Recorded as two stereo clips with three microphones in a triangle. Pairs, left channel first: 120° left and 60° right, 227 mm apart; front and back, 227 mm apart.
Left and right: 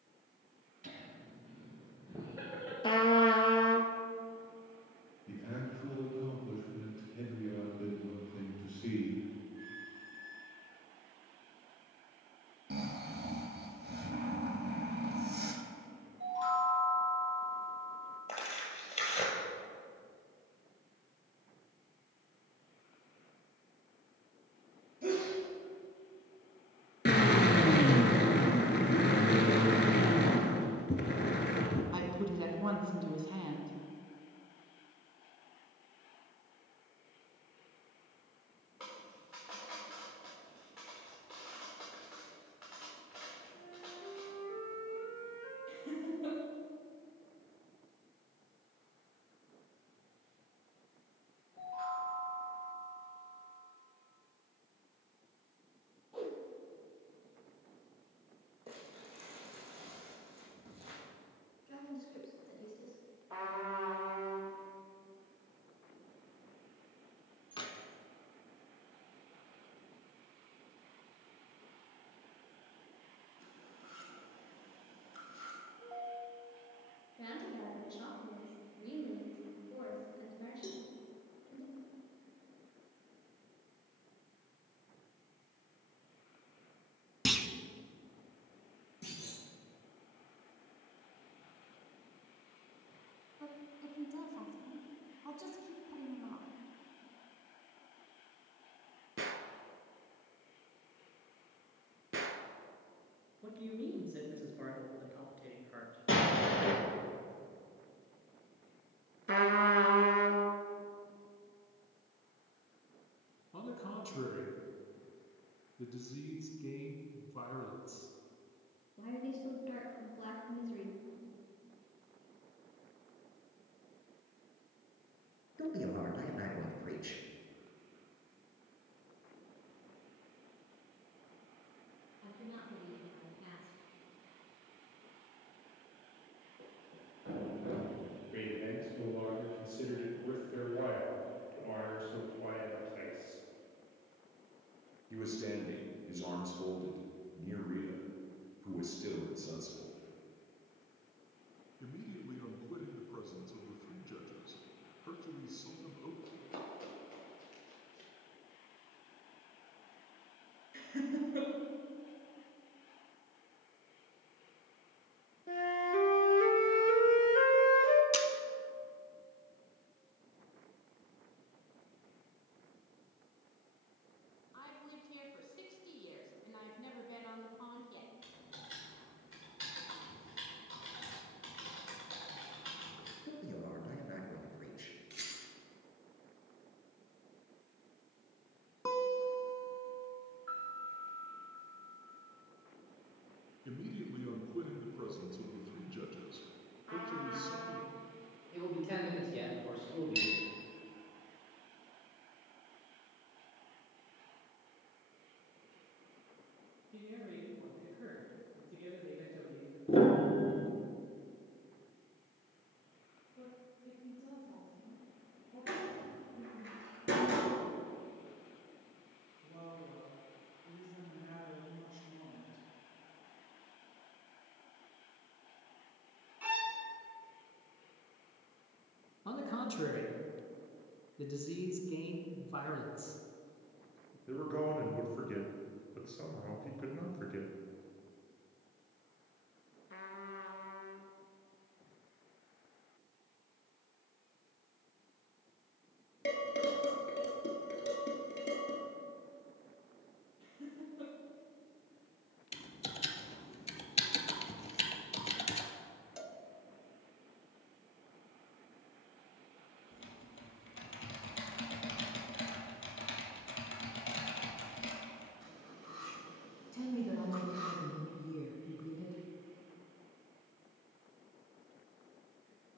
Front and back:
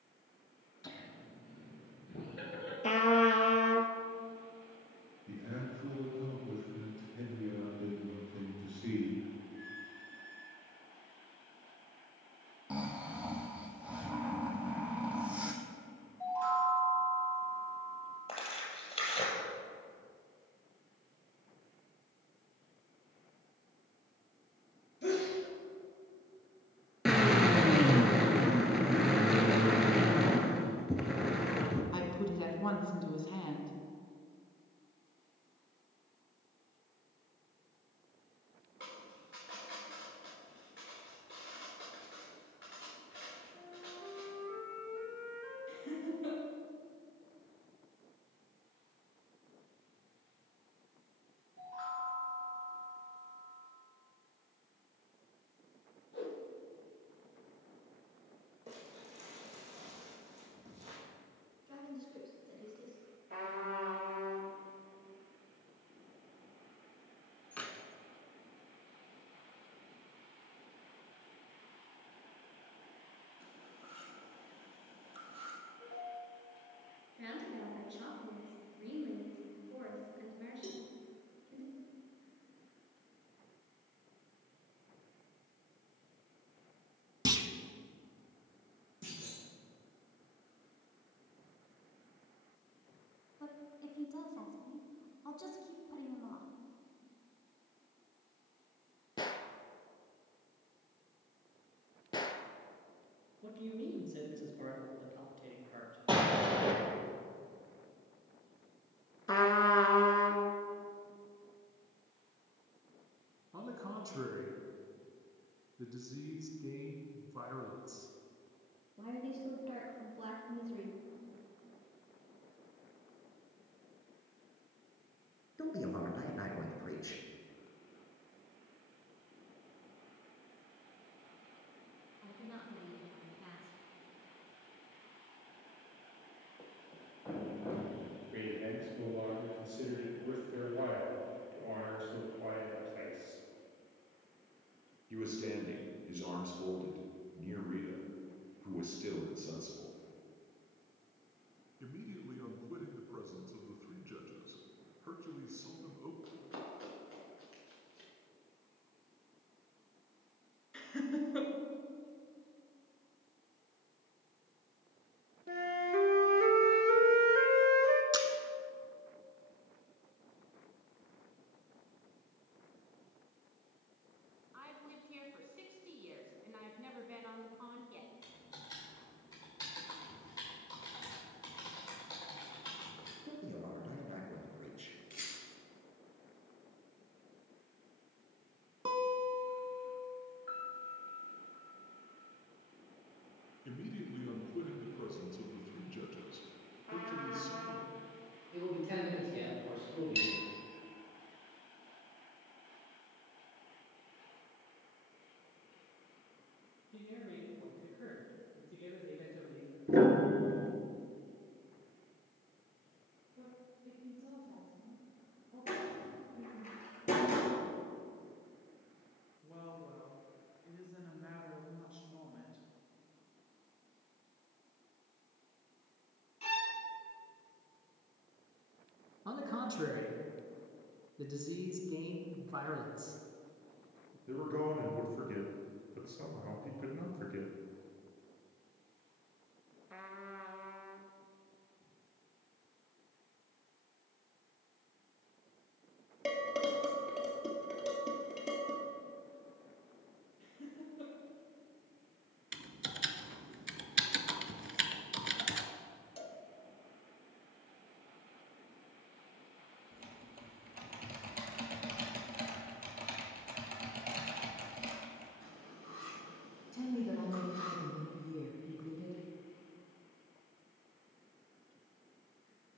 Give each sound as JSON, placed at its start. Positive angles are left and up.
{"t": 0.8, "sound": "laughter", "azimuth_deg": -60, "distance_m": 1.8}
{"t": 2.8, "sound": "a trumpet", "azimuth_deg": 50, "distance_m": 0.8}
{"t": 5.3, "sound": "a man speaking", "azimuth_deg": 170, "distance_m": 3.5}
{"t": 9.6, "sound": "a squeak", "azimuth_deg": 15, "distance_m": 4.0}
{"t": 12.7, "sound": "snoring", "azimuth_deg": -95, "distance_m": 1.2}
{"t": 16.2, "sound": "a chime", "azimuth_deg": -80, "distance_m": 2.0}
{"t": 18.3, "sound": "tearing paper", "azimuth_deg": 60, "distance_m": 2.0}
{"t": 25.0, "sound": "a sneeze", "azimuth_deg": -20, "distance_m": 2.5}
{"t": 27.1, "sound": "a drill", "azimuth_deg": 90, "distance_m": 1.0}
{"t": 31.9, "sound": "a woman speaking", "azimuth_deg": -30, "distance_m": 1.1}
{"t": 38.8, "sound": "a dropped coin", "azimuth_deg": -150, "distance_m": 3.5}
{"t": 43.5, "sound": "a flute", "azimuth_deg": 100, "distance_m": 2.5}
{"t": 45.7, "sound": "laughter", "azimuth_deg": 5, "distance_m": 4.0}
{"t": 51.6, "sound": "a chime", "azimuth_deg": 170, "distance_m": 2.5}
{"t": 56.1, "sound": "a whoosh", "azimuth_deg": 30, "distance_m": 1.6}
{"t": 58.7, "sound": "crumpling", "azimuth_deg": -120, "distance_m": 2.5}
{"t": 61.7, "sound": "a woman speaking", "azimuth_deg": 120, "distance_m": 2.0}
{"t": 63.3, "sound": "a trumpet", "azimuth_deg": -135, "distance_m": 3.0}
{"t": 67.5, "sound": "keys jangling", "azimuth_deg": 75, "distance_m": 0.8}
{"t": 73.4, "sound": "cutlery clinking", "azimuth_deg": 120, "distance_m": 2.0}
{"t": 75.8, "sound": "a ringtone", "azimuth_deg": 20, "distance_m": 3.5}
{"t": 77.2, "sound": "a woman speaking", "azimuth_deg": -175, "distance_m": 2.5}
{"t": 80.6, "sound": "a cowbell", "azimuth_deg": 50, "distance_m": 1.5}
{"t": 87.2, "sound": "a clunk", "azimuth_deg": -150, "distance_m": 0.5}
{"t": 89.0, "sound": "a clunk", "azimuth_deg": 160, "distance_m": 3.5}
{"t": 93.4, "sound": "a woman speaking", "azimuth_deg": -25, "distance_m": 1.1}
{"t": 99.2, "sound": "a gunshot", "azimuth_deg": -70, "distance_m": 0.5}
{"t": 103.4, "sound": "a man speaking", "azimuth_deg": -140, "distance_m": 1.8}
{"t": 106.1, "sound": "an explosion", "azimuth_deg": 115, "distance_m": 1.5}
{"t": 109.3, "sound": "a trumpet", "azimuth_deg": -70, "distance_m": 0.9}
{"t": 113.5, "sound": "a man speaking", "azimuth_deg": 130, "distance_m": 1.3}
{"t": 119.0, "sound": "a woman speaking", "azimuth_deg": 140, "distance_m": 1.3}
{"t": 125.6, "sound": "a man speaking", "azimuth_deg": -70, "distance_m": 1.6}
{"t": 132.2, "sound": "a woman speaking", "azimuth_deg": -90, "distance_m": 1.9}
{"t": 136.6, "sound": "a thud", "azimuth_deg": -80, "distance_m": 2.0}
{"t": 138.3, "sound": "a man speaking", "azimuth_deg": 160, "distance_m": 3.5}
{"t": 145.1, "sound": "a man speaking", "azimuth_deg": -130, "distance_m": 2.0}
{"t": 151.8, "sound": "a man speaking", "azimuth_deg": 135, "distance_m": 1.1}
{"t": 156.2, "sound": "running footsteps", "azimuth_deg": 165, "distance_m": 3.0}
{"t": 160.7, "sound": "laughter", "azimuth_deg": -85, "distance_m": 1.7}
{"t": 165.5, "sound": "a flute", "azimuth_deg": 155, "distance_m": 0.7}
{"t": 168.1, "sound": "a camera shutter", "azimuth_deg": 130, "distance_m": 0.6}
{"t": 174.5, "sound": "a woman speaking", "azimuth_deg": 115, "distance_m": 1.3}
{"t": 178.2, "sound": "typing on a keyboard", "azimuth_deg": -70, "distance_m": 3.0}
{"t": 183.2, "sound": "a man speaking", "azimuth_deg": 135, "distance_m": 1.5}
{"t": 185.1, "sound": "a rattle", "azimuth_deg": -40, "distance_m": 2.5}
{"t": 188.8, "sound": "a guitar", "azimuth_deg": 175, "distance_m": 0.7}
{"t": 190.5, "sound": "a piano", "azimuth_deg": -35, "distance_m": 1.9}
{"t": 193.7, "sound": "a man speaking", "azimuth_deg": -5, "distance_m": 1.5}
{"t": 196.9, "sound": "a trumpet", "azimuth_deg": -50, "distance_m": 3.0}
{"t": 198.5, "sound": "a man speaking", "azimuth_deg": -145, "distance_m": 4.0}
{"t": 200.2, "sound": "a bell", "azimuth_deg": -120, "distance_m": 3.0}
{"t": 206.9, "sound": "a man speaking", "azimuth_deg": -5, "distance_m": 3.5}
{"t": 209.9, "sound": "a piano", "azimuth_deg": 175, "distance_m": 1.2}
{"t": 213.4, "sound": "a woman speaking", "azimuth_deg": 170, "distance_m": 2.0}
{"t": 215.7, "sound": "a door slam", "azimuth_deg": -50, "distance_m": 2.5}
{"t": 219.4, "sound": "a woman speaking", "azimuth_deg": -95, "distance_m": 2.0}
{"t": 226.4, "sound": "a violin", "azimuth_deg": 15, "distance_m": 1.1}
{"t": 229.2, "sound": "a man speaking", "azimuth_deg": 140, "distance_m": 1.1}
{"t": 234.3, "sound": "a man speaking", "azimuth_deg": -155, "distance_m": 1.7}
{"t": 239.9, "sound": "a trumpet", "azimuth_deg": 100, "distance_m": 0.7}
{"t": 246.2, "sound": "dishes clattering", "azimuth_deg": 95, "distance_m": 1.8}
{"t": 250.4, "sound": "laughter", "azimuth_deg": -5, "distance_m": 2.0}
{"t": 252.5, "sound": "typing on a keyboard", "azimuth_deg": 175, "distance_m": 0.5}
{"t": 256.2, "sound": "a cowbell", "azimuth_deg": 25, "distance_m": 0.7}
{"t": 259.9, "sound": "typing on a keyboard", "azimuth_deg": 135, "distance_m": 1.0}
{"t": 265.4, "sound": "cutlery clinking", "azimuth_deg": -170, "distance_m": 3.5}
{"t": 266.7, "sound": "a woman speaking", "azimuth_deg": 60, "distance_m": 1.5}